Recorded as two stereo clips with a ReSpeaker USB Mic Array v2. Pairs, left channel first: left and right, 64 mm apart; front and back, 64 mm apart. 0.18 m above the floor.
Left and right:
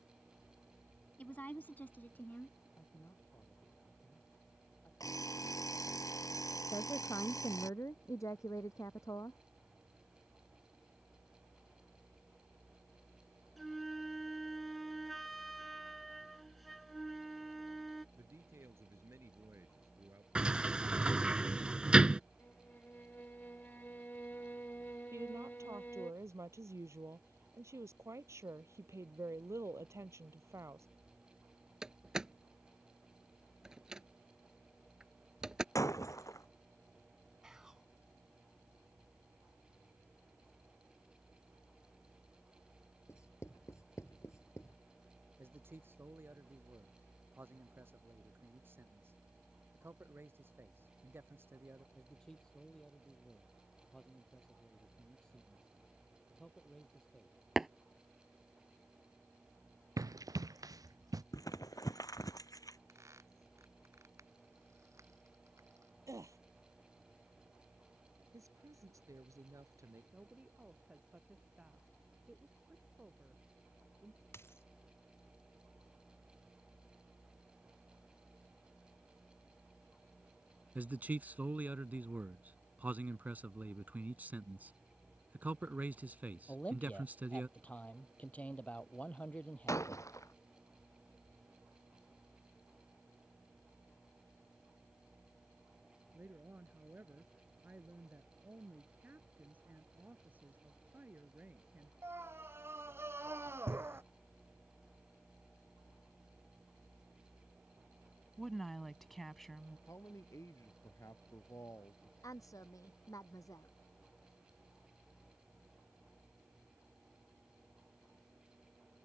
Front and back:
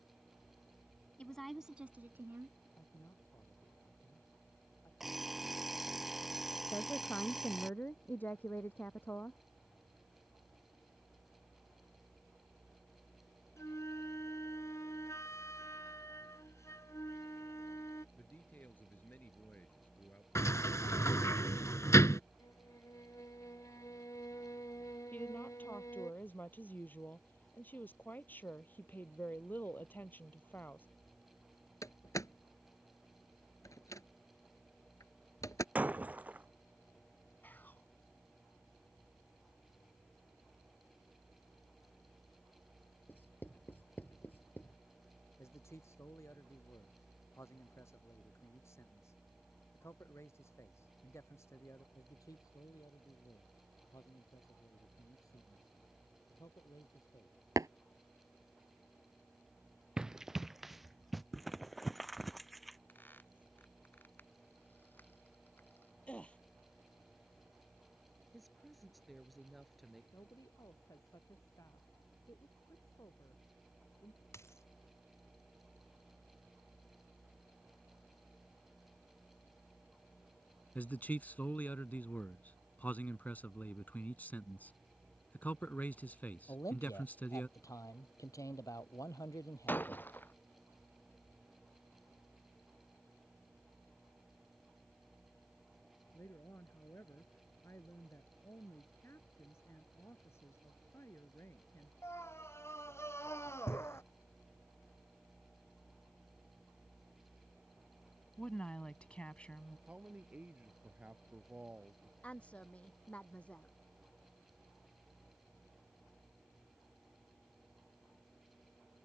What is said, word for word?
It was I who suggested it to him. Darker crimes than murder? Ejaculated Capitola. The details of his many voyages throughout. He did not talk to her as much as usual, and she was quite sure he paid very little attention to Faust. As the chief slowly uttered these words, pausing impressively between each sentence, the culprit raised his face, in deference to the other. As the chief slowly uttered these words, pausing impressively between each sentence, the culprit raised his face. Ugh. His presence there was enough to make nobody else had such a stop. It was Quicksilver. In As the chief slowly uttered these words, pausing impressively between each sentence, the culprit raised his face, Olympia, in deference to the at the time, contained about one hundred inhabitants. Later on, however, I learned that only captains and officers of higher rank can... Wouldn't I like to capture him? How many ages perhaps revolve? Answer me, mademoiselle.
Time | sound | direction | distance
1.2 | a woman speaking | 50° left | ?
2.8 | a man speaking | 45° left | ?
5.0 | an alarm clock | 95° left | ?
6.7 | a woman speaking | 60° left | ?
13.6 | a flute | straight ahead | ?
18.1 | a man speaking | 60° right | ?
20.4 | a sliding door | 20° right | ?
22.4 | a violin | 30° left | ?
25.1 | a woman speaking | 60° right | ?
31.8 | a door slam | 15° right | ?
35.8 | breaking glass | 115° left | ?
37.4 | whispering | 20° right | ?
43.1 | writing | 55° left | ?
45.4 | a man speaking | 40° right | ?
52.0 | a man speaking | 10° left | ?
57.6 | tapping | 175° right | ?
60.0 | running footsteps | 105° right | ?
61.3 | crumpling | 90° left | ?
62.9 | a squeak | 55° right | ?
66.1 | a gasp | 70° right | ?
68.3 | a woman speaking | 90° right | ?
70.1 | a woman speaking | 20° right | ?
74.3 | a dropped coin | 40° left | ?
80.8 | a man speaking | 45° right | ?
86.5 | a man speaking | 25° left | ?
89.7 | breaking glass | 60° left | ?
96.1 | a woman speaking | 35° right | ?
102.0 | a scream | 45° right | ?
108.4 | a woman speaking | 10° left | ?
109.9 | a man speaking | 115° left | ?
112.2 | a woman speaking | 70° left | ?